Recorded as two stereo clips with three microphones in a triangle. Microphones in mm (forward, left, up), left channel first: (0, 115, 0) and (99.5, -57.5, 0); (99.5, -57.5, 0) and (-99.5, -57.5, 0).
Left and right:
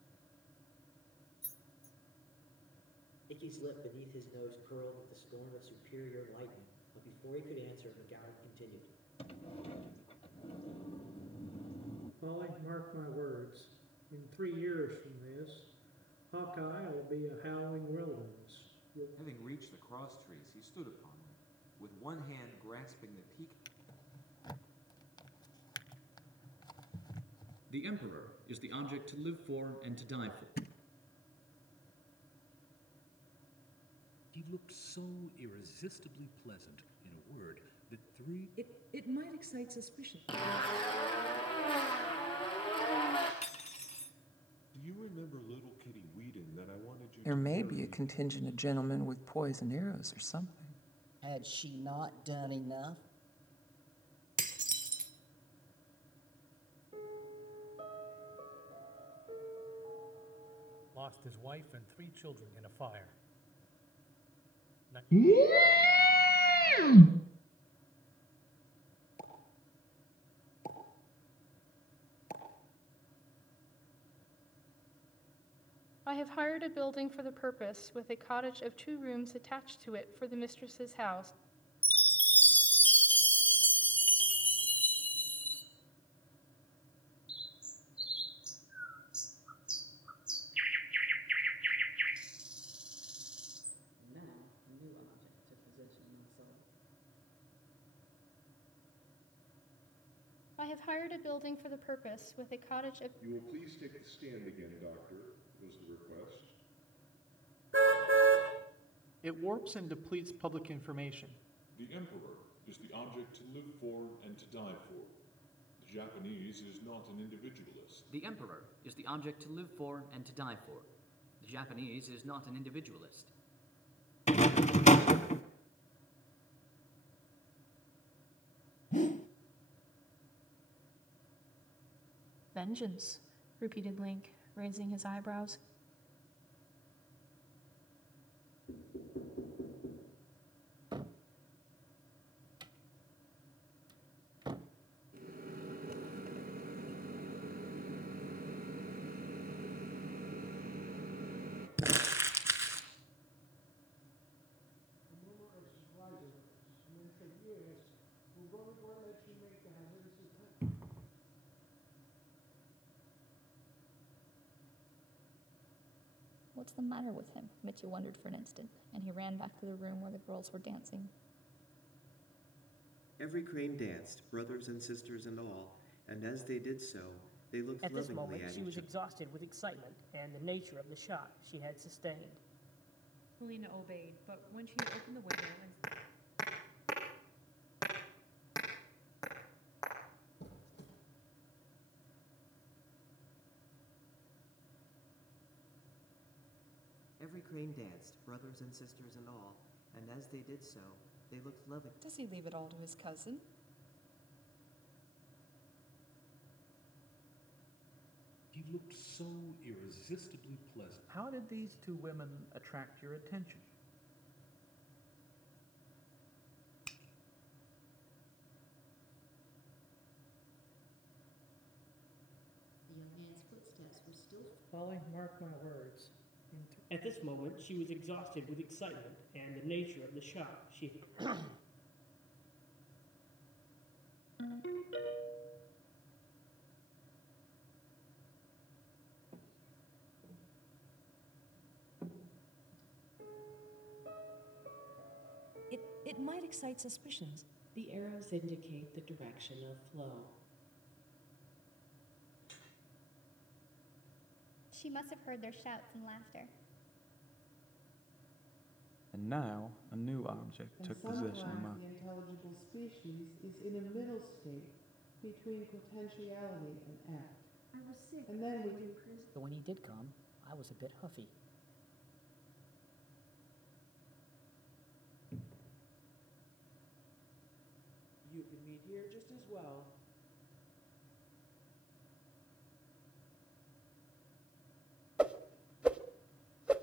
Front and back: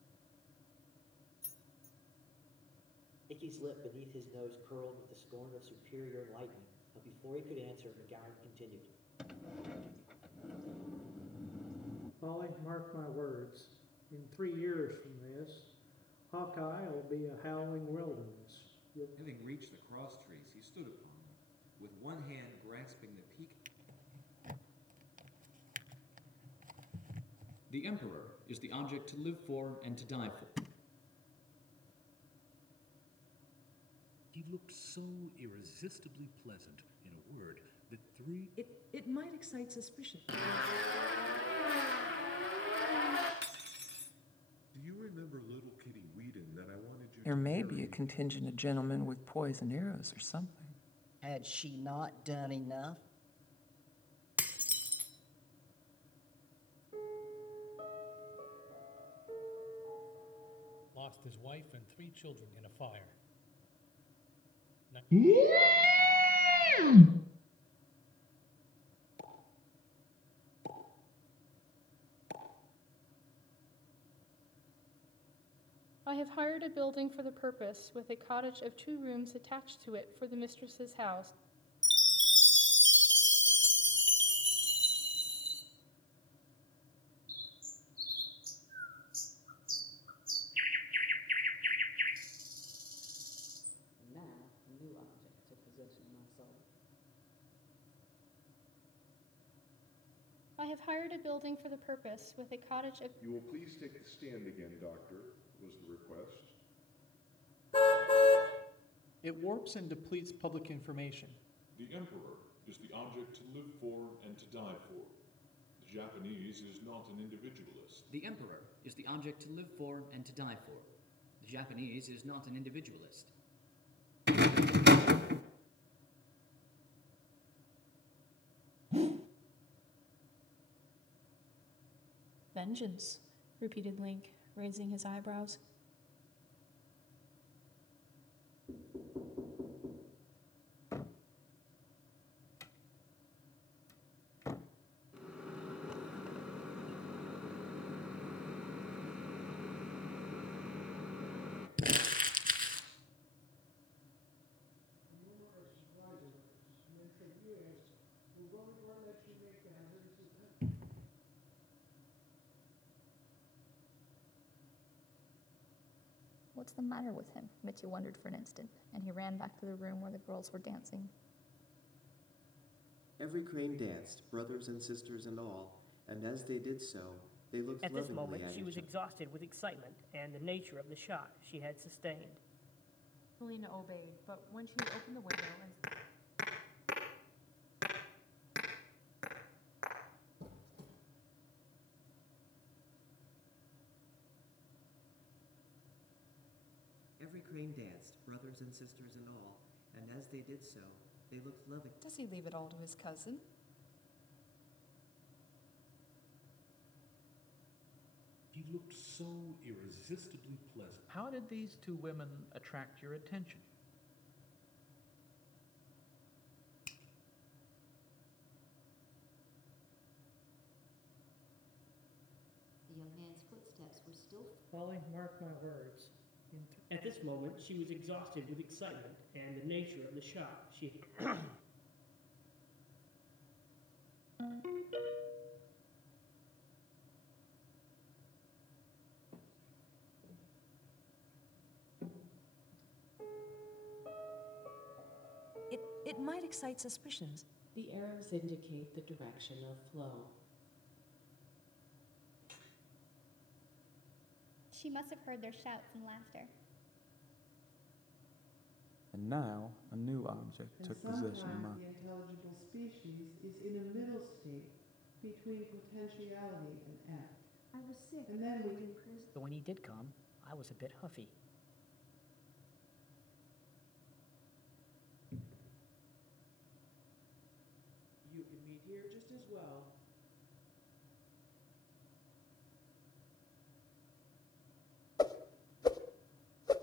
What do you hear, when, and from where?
1.4 s keys jangling: 135° left, 1.5 m
3.3 s a man speaking: 125° left, 8.5 m
9.2 s a sliding door: 95° left, 1.7 m
12.2 s a man speaking: 70° right, 3.5 m
19.2 s a man speaking: 170° right, 3 m
23.6 s a drawer: straight behind, 0.7 m
27.7 s a man speaking: 55° right, 4 m
30.6 s a thud: 90° left, 0.9 m
34.3 s a man speaking: 150° left, 2 m
38.6 s a woman speaking: 95° right, 4 m
40.3 s a zipper: 175° right, 6 m
43.4 s cutlery clinking: 170° left, 1.7 m
44.7 s a man speaking: 175° left, 3 m
47.2 s a woman speaking: 65° left, 0.9 m
51.2 s a man speaking: 100° right, 1.2 m
54.4 s dishes clattering: 100° right, 1.3 m
56.9 s a piano: 120° right, 4 m
60.9 s a man speaking: 10° left, 1.3 m
65.1 s a scream: 150° left, 2.5 m
69.2 s a pop: 165° left, 5 m
76.1 s a woman speaking: 155° right, 1.1 m
81.8 s a chime: 160° right, 1.7 m
87.3 s a bird: 145° right, 1.2 m
94.0 s a man speaking: 70° right, 6 m
100.6 s a woman speaking: 145° left, 1.3 m
103.2 s a man speaking: 85° right, 5.5 m
107.7 s a car horn: 65° right, 7 m
109.2 s a man speaking: 20° left, 1.2 m
111.8 s a man speaking: 150° left, 7 m
118.1 s a man speaking: 140° right, 2.5 m
124.3 s a rattle: 170° left, 1.2 m
128.9 s a whoosh: 145° left, 0.6 m
132.6 s a woman speaking: 140° right, 1.5 m
138.7 s knocking: 110° left, 2.5 m
140.9 s a cupboard door: 50° right, 0.6 m
145.1 s a microwave: 95° right, 3 m
151.8 s crumpling: 135° right, 3 m
155.1 s a man speaking: 175° right, 8 m
160.6 s a cupboard door: 135° right, 0.7 m
166.6 s a woman speaking: 50° right, 1.0 m
173.2 s a man speaking: 115° left, 3 m
177.8 s a man speaking: 110° right, 1.2 m
183.4 s a woman speaking: 65° right, 1.7 m
184.8 s hammering: 170° right, 10 m
190.4 s a squeak: 150° left, 8.5 m
197.2 s a man speaking: 170° right, 2.5 m
202.0 s a woman speaking: 35° right, 1.1 m
208.5 s a man speaking: 160° left, 6 m
211.1 s a man speaking: 100° right, 1.3 m
216.9 s a finger snap: 35° left, 1.2 m
222.9 s a woman speaking: 110° left, 8.5 m
224.7 s a man speaking: 155° left, 5 m
226.9 s a man speaking: 170° left, 5 m
231.0 s a cough: 105° right, 1.1 m
234.4 s a ringtone: 130° left, 6 m
239.3 s footsteps: 120° right, 5.5 m; by 242.8 s 145° right, 7.5 m
243.2 s a piano: 85° right, 5 m
245.7 s a woman speaking: 90° right, 1.3 m
247.8 s a woman speaking: 115° right, 6.5 m
252.4 s dripping: 135° left, 6.5 m
254.7 s a woman speaking: 145° left, 1.3 m
259.1 s a man speaking: 165° right, 0.9 m
260.8 s a woman speaking: 175° right, 5.5 m
267.7 s a woman speaking: 65° right, 2.5 m
269.4 s a man speaking: 80° right, 1.0 m
275.3 s a cupboard door: 155° right, 2.0 m
278.2 s a woman speaking: 165° right, 7 m
285.2 s a whoosh: 15° left, 1.1 m